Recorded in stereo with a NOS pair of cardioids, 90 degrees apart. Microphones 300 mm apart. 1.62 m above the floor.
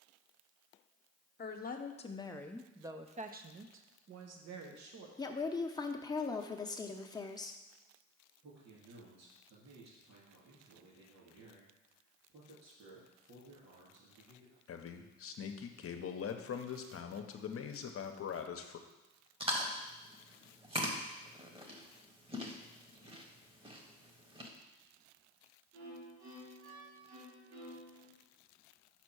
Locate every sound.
1.4 s a woman speaking: 35° left, 1.0 m; by 5.1 s 70° right, 1.3 m
5.2 s a woman speaking: 15° left, 0.9 m
8.4 s a man speaking: 65° right, 4 m
14.7 s a man speaking: 50° left, 0.9 m
19.4 s chewing: 15° right, 1.3 m
25.7 s a violin: 60° right, 3 m